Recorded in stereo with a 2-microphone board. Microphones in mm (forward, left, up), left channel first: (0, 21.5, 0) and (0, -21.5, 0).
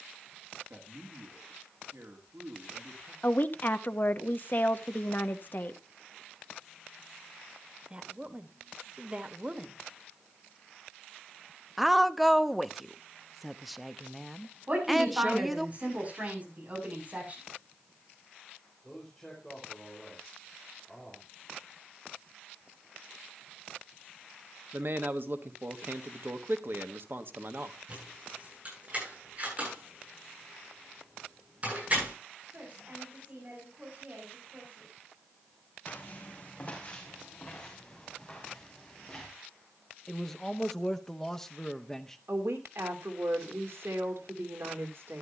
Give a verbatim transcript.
A week afterward, we sailed to the United States. That woman, that woman. I'll go with you, said the Shaggy Man, what can and show you the simple strains of the opening section. Those checked off are all right. Ah. The man I was looking for came to the door quickly in response to my knock. First, I want to see where the courtier is quartered. It was almost worth the loss of her revenge. A week afterward, we sailed to the United States.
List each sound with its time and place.
0.7 s a man speaking: 65° right (ahead or behind), 2.5 m
3.2 s a woman speaking: 45° left (ahead or behind), 0.8 m
7.9 s a woman speaking: 30° right (ahead or behind), 1.2 m
11.8 s a woman speaking: centre (ahead or behind), 0.6 m
14.7 s a woman speaking: 30° right (ahead or behind), 7 m
18.8 s a man speaking: 5° left (ahead or behind), 4 m
24.7 s a man speaking: 55° right (ahead or behind), 1.1 m
27.9 s keys jangling: 30° right (ahead or behind), 8.5 m
32.5 s a woman speaking: 35° right (ahead or behind), 5.5 m
35.9 s footsteps: 50° left (ahead or behind), 3.5 m; by 39.3 s 10° left (ahead or behind), 7 m
40.1 s a man speaking: 10° left (ahead or behind), 0.8 m
42.3 s a woman speaking: 70° right (ahead or behind), 2.5 m